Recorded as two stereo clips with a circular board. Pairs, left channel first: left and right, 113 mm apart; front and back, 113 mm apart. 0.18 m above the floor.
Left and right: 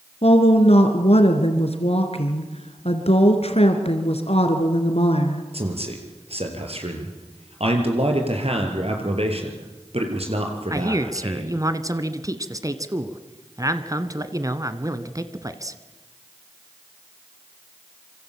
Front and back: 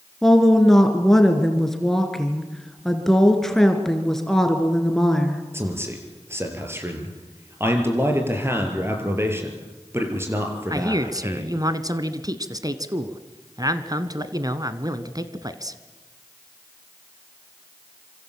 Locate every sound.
0.2 s a woman speaking: 85° left, 2.5 m
5.5 s a man speaking: 115° right, 5 m
10.7 s a man speaking: 135° right, 1.5 m